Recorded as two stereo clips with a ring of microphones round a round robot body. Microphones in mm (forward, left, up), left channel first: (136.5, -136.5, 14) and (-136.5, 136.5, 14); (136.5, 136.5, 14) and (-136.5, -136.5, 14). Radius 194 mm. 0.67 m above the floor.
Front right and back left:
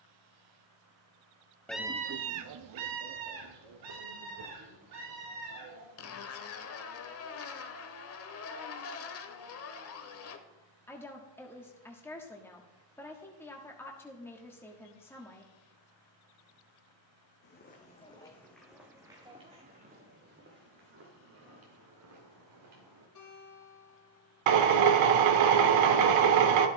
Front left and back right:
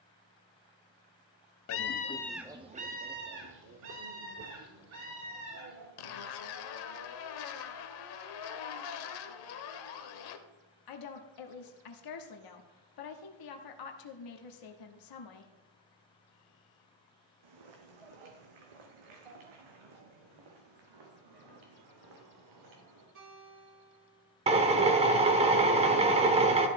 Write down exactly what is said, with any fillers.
I don't, at least, I scarcely know, but I think the author ought to have made her save him some way.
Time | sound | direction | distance
1.7 | a scream | 40° left | 0.5 m
6.0 | a zipper | 10° left | 1.0 m
10.9 | a woman speaking | 40° left | 1.3 m
17.4 | footsteps | 110° right | 2.0 m
23.1 | a guitar | 90° right | 6.5 m
24.5 | a drill | 150° left | 1.1 m